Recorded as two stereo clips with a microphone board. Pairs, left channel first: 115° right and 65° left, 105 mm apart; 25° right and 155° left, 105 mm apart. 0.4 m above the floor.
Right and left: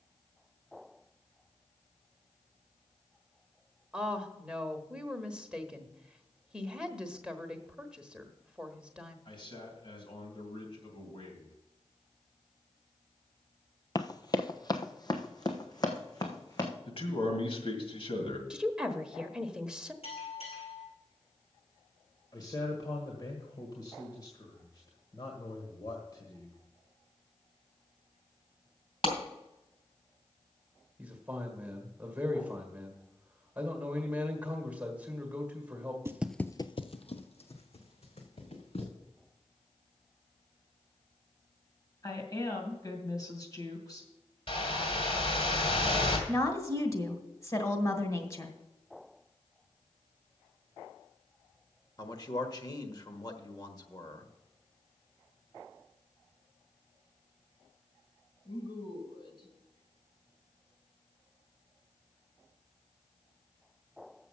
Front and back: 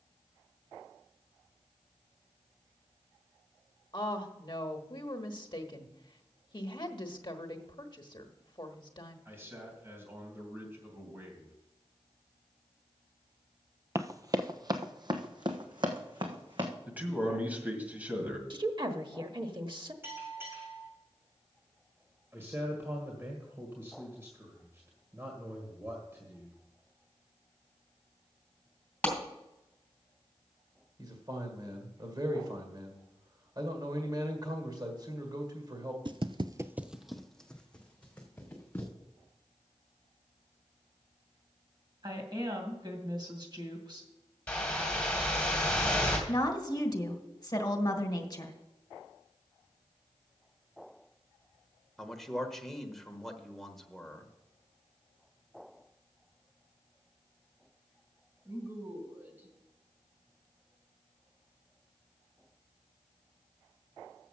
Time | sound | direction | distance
3.9 | a woman speaking | 10° right | 1.1 m
9.2 | a man speaking | 140° right | 3 m
13.9 | running footsteps | 150° right | 0.5 m
16.9 | a man speaking | 130° right | 2 m
18.5 | a woman speaking | 145° left | 1.1 m
20.0 | a bell | 130° right | 5.5 m
22.3 | a man speaking | 145° right | 1.6 m
29.0 | a clap | 100° right | 2.5 m
31.0 | a man speaking | 135° left | 1.9 m
36.0 | footsteps | 130° left | 0.7 m
42.0 | a woman speaking | 160° right | 2.5 m
44.5 | a whoosh | 100° right | 2.5 m
46.3 | a woman speaking | 60° right | 1.4 m
52.0 | a man speaking | 110° right | 1.2 m
58.5 | a woman speaking | 135° right | 2.5 m